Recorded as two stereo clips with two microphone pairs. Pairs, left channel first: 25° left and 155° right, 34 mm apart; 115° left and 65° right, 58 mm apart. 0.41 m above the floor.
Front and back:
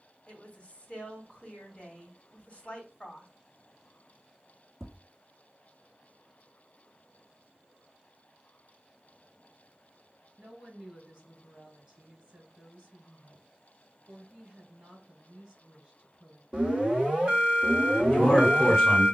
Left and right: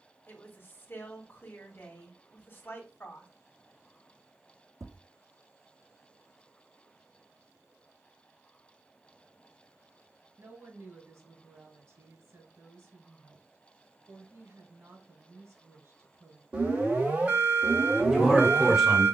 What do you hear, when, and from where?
0.3 s a woman speaking: 75° left, 1.7 m
4.8 s tapping: 65° right, 1.9 m
10.4 s a woman speaking: 90° right, 2.5 m
16.5 s an alarm: 100° right, 1.6 m
18.1 s a man speaking: 25° left, 1.4 m